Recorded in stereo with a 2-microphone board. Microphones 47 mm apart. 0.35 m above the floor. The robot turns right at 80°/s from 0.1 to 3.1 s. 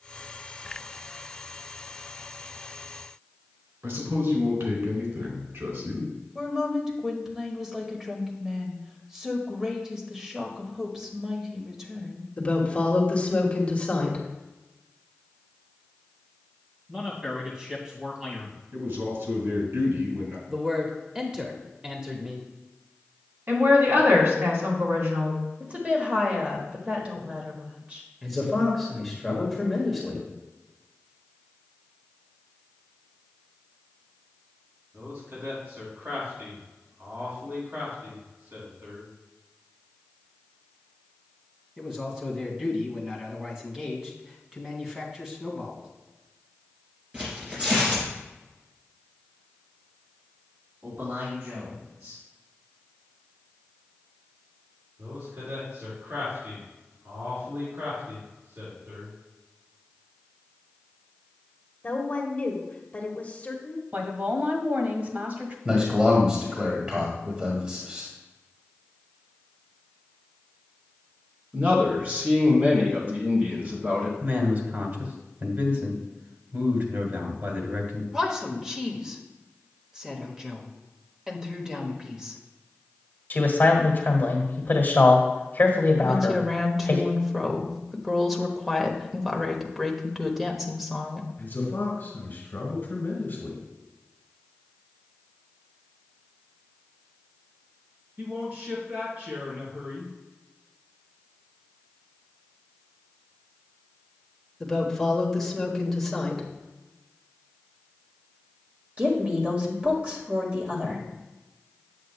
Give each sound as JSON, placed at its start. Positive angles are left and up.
{"t": 3.8, "sound": "a man speaking", "side_deg": -70, "distance_m": 3.0}
{"t": 6.3, "sound": "a woman speaking", "side_deg": -15, "distance_m": 1.4}
{"t": 12.4, "sound": "a woman speaking", "side_deg": 25, "distance_m": 1.4}
{"t": 16.9, "sound": "a man speaking", "side_deg": -20, "distance_m": 2.5}
{"t": 18.7, "sound": "a man speaking", "side_deg": -60, "distance_m": 3.0}
{"t": 20.5, "sound": "a man speaking", "side_deg": -15, "distance_m": 0.9}
{"t": 23.5, "sound": "a woman speaking", "side_deg": -65, "distance_m": 2.5}
{"t": 25.6, "sound": "a woman speaking", "side_deg": -30, "distance_m": 1.2}
{"t": 28.2, "sound": "a man speaking", "side_deg": -5, "distance_m": 1.6}
{"t": 34.9, "sound": "a man speaking", "side_deg": -55, "distance_m": 4.0}
{"t": 41.8, "sound": "a man speaking", "side_deg": -20, "distance_m": 2.0}
{"t": 47.1, "sound": "tearing paper", "side_deg": -30, "distance_m": 4.0}
{"t": 50.8, "sound": "a man speaking", "side_deg": -65, "distance_m": 3.0}
{"t": 55.0, "sound": "a man speaking", "side_deg": -75, "distance_m": 3.5}
{"t": 61.8, "sound": "a woman speaking", "side_deg": 30, "distance_m": 1.2}
{"t": 63.9, "sound": "a woman speaking", "side_deg": -40, "distance_m": 1.6}
{"t": 65.7, "sound": "a man speaking", "side_deg": -25, "distance_m": 1.7}
{"t": 71.5, "sound": "a man speaking", "side_deg": -40, "distance_m": 2.5}
{"t": 74.2, "sound": "a man speaking", "side_deg": -50, "distance_m": 1.9}
{"t": 78.1, "sound": "a woman speaking", "side_deg": -15, "distance_m": 1.1}
{"t": 83.3, "sound": "a man speaking", "side_deg": 40, "distance_m": 1.5}
{"t": 86.0, "sound": "a woman speaking", "side_deg": -5, "distance_m": 0.9}
{"t": 91.4, "sound": "a man speaking", "side_deg": 45, "distance_m": 1.9}
{"t": 98.2, "sound": "a man speaking", "side_deg": -45, "distance_m": 4.0}
{"t": 104.6, "sound": "a woman speaking", "side_deg": 5, "distance_m": 1.3}
{"t": 109.0, "sound": "a woman speaking", "side_deg": -35, "distance_m": 1.7}